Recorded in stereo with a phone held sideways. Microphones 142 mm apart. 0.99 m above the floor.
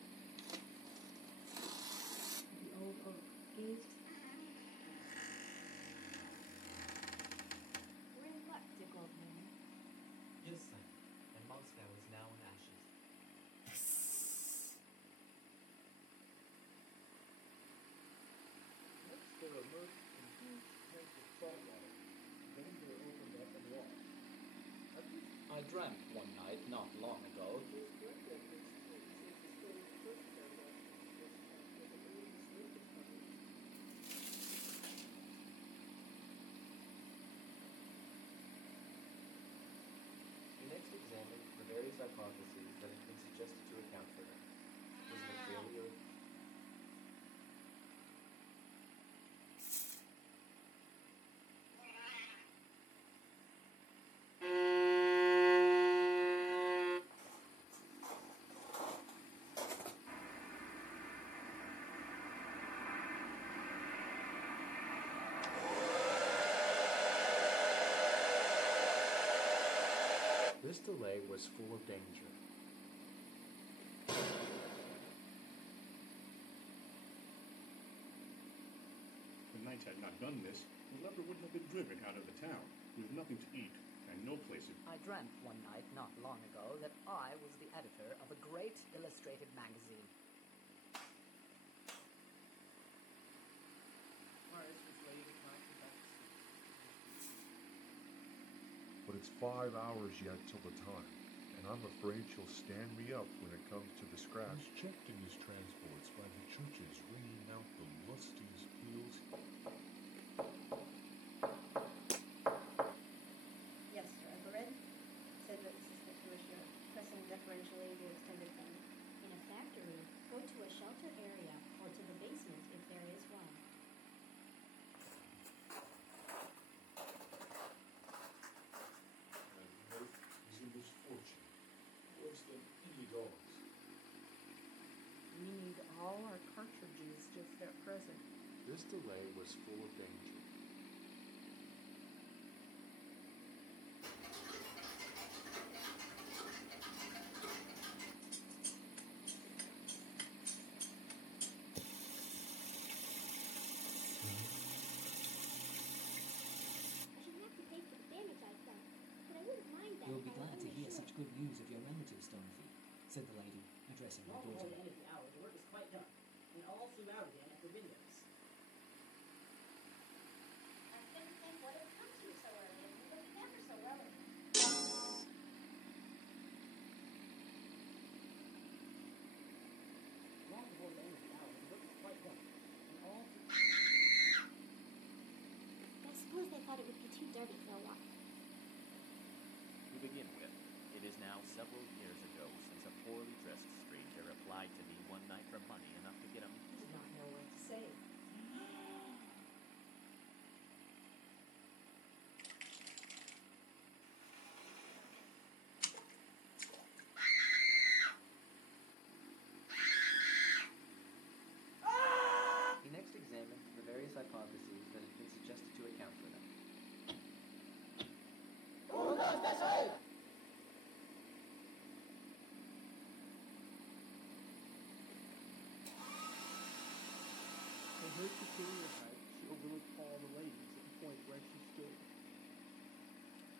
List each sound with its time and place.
0.4 s tearing paper: 25° right (ahead or behind), 0.8 m
2.5 s a woman speaking: 35° left (ahead or behind), 1.3 m
4.1 s a squeak: 75° left (ahead or behind), 0.6 m
8.2 s a woman speaking: 55° left (ahead or behind), 1.2 m
10.4 s a man speaking: 25° left (ahead or behind), 6.5 m
13.7 s a hiss: 60° left (ahead or behind), 0.8 m
19.0 s a man speaking: 60° left (ahead or behind), 1.9 m
25.5 s a man speaking: 50° right (ahead or behind), 1.3 m
27.7 s a woman speaking: 15° right (ahead or behind), 4 m
33.7 s a crack: 45° left (ahead or behind), 3.5 m
40.6 s a man speaking: 25° left (ahead or behind), 4.5 m
44.9 s a cat meowing: centre (ahead or behind), 3.5 m
49.6 s a dropped coin: 20° left (ahead or behind), 0.8 m
51.7 s a cat meowing: 75° left (ahead or behind), 1.6 m
54.4 s a violin: centre (ahead or behind), 0.7 m
57.1 s footsteps: 60° left (ahead or behind), 4 m; by 60.0 s 5° left (ahead or behind), 1.0 m
60.1 s a bird: 5° left (ahead or behind), 5.5 m
65.4 s a hair dryer: 5° right (ahead or behind), 0.8 m
70.6 s a man speaking: 35° left (ahead or behind), 0.8 m
74.1 s a gunshot: 30° left (ahead or behind), 0.8 m
79.5 s a man speaking: 75° left (ahead or behind), 1.2 m
84.9 s a man speaking: 15° left (ahead or behind), 0.6 m
90.9 s a gunshot: centre (ahead or behind), 1.3 m
94.5 s a man speaking: 70° left (ahead or behind), 1.5 m
97.1 s a dropped coin: 15° left (ahead or behind), 4 m
99.1 s a man speaking: 10° left (ahead or behind), 0.6 m
104.5 s a man speaking: 45° right (ahead or behind), 0.7 m
109.3 s knocking: 5° right (ahead or behind), 1.4 m
112.1 s breaking glass: 55° right (ahead or behind), 2.5 m
113.9 s a woman speaking: 10° right (ahead or behind), 3 m
119.2 s a woman speaking: 30° right (ahead or behind), 2 m
124.9 s footsteps: 20° left (ahead or behind), 1.1 m; by 130.4 s centre (ahead or behind), 4 m
129.4 s a man speaking: 30° left (ahead or behind), 5 m
135.3 s a woman speaking: 15° left (ahead or behind), 0.8 m
138.7 s a man speaking: 35° right (ahead or behind), 0.8 m
144.0 s ticking: 25° left (ahead or behind), 5.5 m
148.2 s scissors: 75° left (ahead or behind), 2.5 m
151.8 s singing: 50° right (ahead or behind), 0.5 m
157.2 s a woman speaking: 45° right (ahead or behind), 0.6 m
160.1 s a man speaking: 40° right (ahead or behind), 1.0 m
164.2 s a man speaking: 60° left (ahead or behind), 5 m
170.9 s a woman speaking: 50° left (ahead or behind), 6.5 m
174.5 s a chime: centre (ahead or behind), 1.1 m
180.5 s a man speaking: 35° left (ahead or behind), 0.9 m
183.5 s a scream: 35° right (ahead or behind), 2.5 m
186.0 s a woman speaking: 40° right (ahead or behind), 0.9 m
189.9 s a man speaking: 15° left (ahead or behind), 0.5 m
196.7 s a woman speaking: 40° left (ahead or behind), 4.5 m
198.3 s a gasp: 55° left (ahead or behind), 2.5 m
202.4 s a rattle: 60° right (ahead or behind), 2 m
204.0 s a sliding door: 50° left (ahead or behind), 2.5 m
205.8 s a splash: 85° left, 0.6 m
207.2 s a scream: 5° right (ahead or behind), 4 m
212.8 s a man speaking: 5° left (ahead or behind), 1.1 m
217.1 s a whoosh: 30° right (ahead or behind), 0.5 m
218.9 s a shout: 30° left (ahead or behind), 0.6 m
225.9 s a hair dryer: 30° left (ahead or behind), 2.5 m
228.0 s a man speaking: 30° right (ahead or behind), 0.5 m